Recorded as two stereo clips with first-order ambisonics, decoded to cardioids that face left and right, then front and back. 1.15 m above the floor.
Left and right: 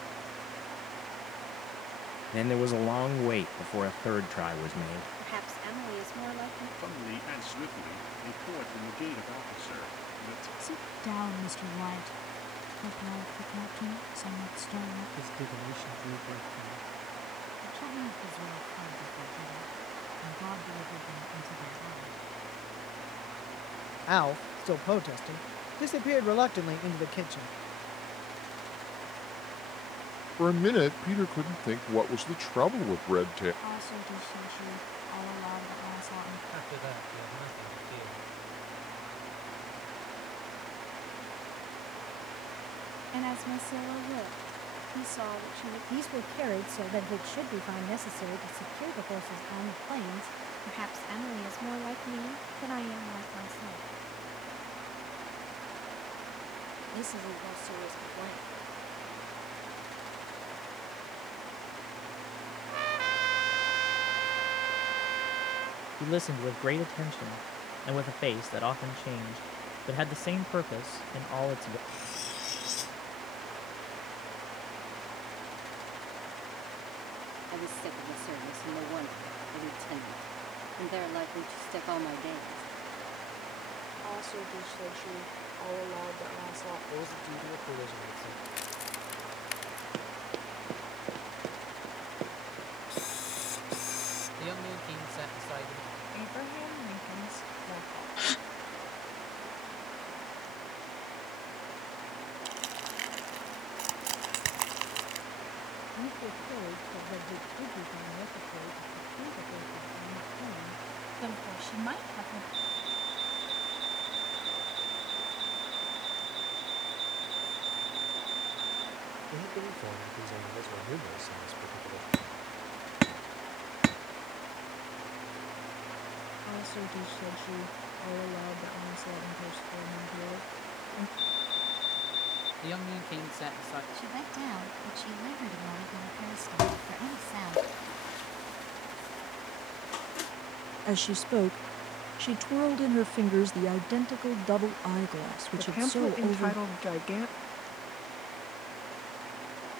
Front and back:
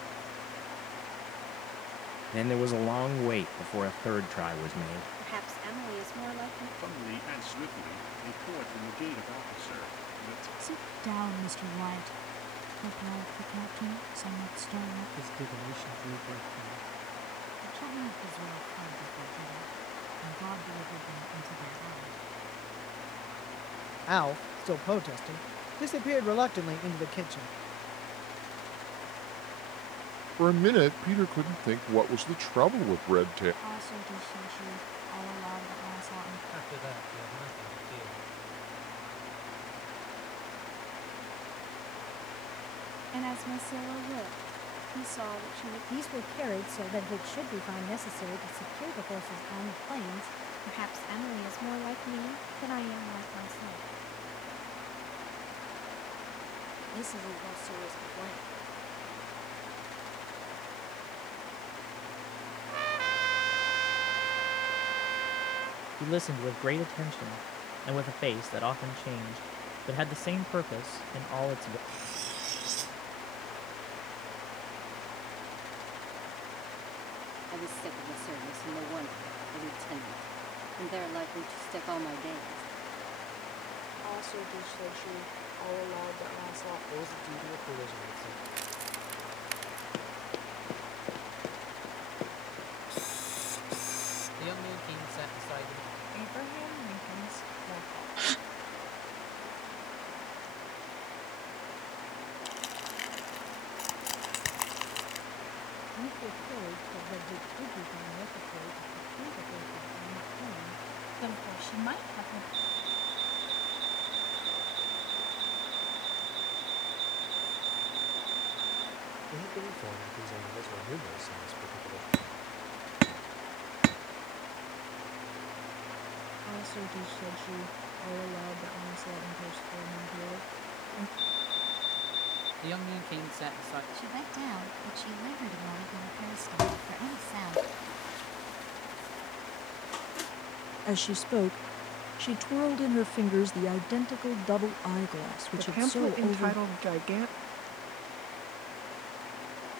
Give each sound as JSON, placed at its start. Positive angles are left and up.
{"t": 2.3, "sound": "a man speaking", "azimuth_deg": 45}
{"t": 5.2, "sound": "a woman speaking", "azimuth_deg": -125}
{"t": 6.8, "sound": "a man speaking", "azimuth_deg": 35}
{"t": 10.6, "sound": "a woman speaking", "azimuth_deg": 145}
{"t": 15.2, "sound": "a man speaking", "azimuth_deg": -120}
{"t": 17.6, "sound": "a woman speaking", "azimuth_deg": -140}
{"t": 24.1, "sound": "a man speaking", "azimuth_deg": 55}
{"t": 30.4, "sound": "a man speaking", "azimuth_deg": 165}
{"t": 33.6, "sound": "a woman speaking", "azimuth_deg": 95}
{"t": 36.5, "sound": "a man speaking", "azimuth_deg": -80}
{"t": 43.1, "sound": "a woman speaking", "azimuth_deg": -110}
{"t": 45.9, "sound": "a woman speaking", "azimuth_deg": -70}
{"t": 50.6, "sound": "a woman speaking", "azimuth_deg": -15}
{"t": 56.9, "sound": "a woman speaking", "azimuth_deg": -70}
{"t": 62.7, "sound": "a trumpet", "azimuth_deg": -130}
{"t": 66.0, "sound": "a man speaking", "azimuth_deg": 45}
{"t": 71.9, "sound": "cutlery clinking", "azimuth_deg": 140}
{"t": 77.5, "sound": "a woman speaking", "azimuth_deg": -105}
{"t": 84.0, "sound": "a woman speaking", "azimuth_deg": -20}
{"t": 86.9, "sound": "a man speaking", "azimuth_deg": 50}
{"t": 88.5, "sound": "a crack", "azimuth_deg": 140}
{"t": 89.9, "sound": "running footsteps", "azimuth_deg": -40}
{"t": 92.9, "sound": "a camera shutter", "azimuth_deg": 40}
{"t": 94.4, "sound": "a man speaking", "azimuth_deg": -25}
{"t": 96.1, "sound": "a woman speaking", "azimuth_deg": 40}
{"t": 98.2, "sound": "a gasp", "azimuth_deg": 135}
{"t": 102.5, "sound": "crushing", "azimuth_deg": -60}
{"t": 106.0, "sound": "a woman speaking", "azimuth_deg": 55}
{"t": 111.2, "sound": "a woman speaking", "azimuth_deg": -15}
{"t": 112.5, "sound": "a fire alarm", "azimuth_deg": -150}
{"t": 119.3, "sound": "a man speaking", "azimuth_deg": -70}
{"t": 122.1, "sound": "hammering", "azimuth_deg": -150}
{"t": 126.5, "sound": "a woman speaking", "azimuth_deg": 105}
{"t": 131.2, "sound": "a fire alarm", "azimuth_deg": 40}
{"t": 132.6, "sound": "a man speaking", "azimuth_deg": 150}
{"t": 133.9, "sound": "a woman speaking", "azimuth_deg": -135}
{"t": 136.6, "sound": "dishes clattering", "azimuth_deg": 50}
{"t": 140.8, "sound": "a woman speaking", "azimuth_deg": -50}
{"t": 145.6, "sound": "a woman speaking", "azimuth_deg": 165}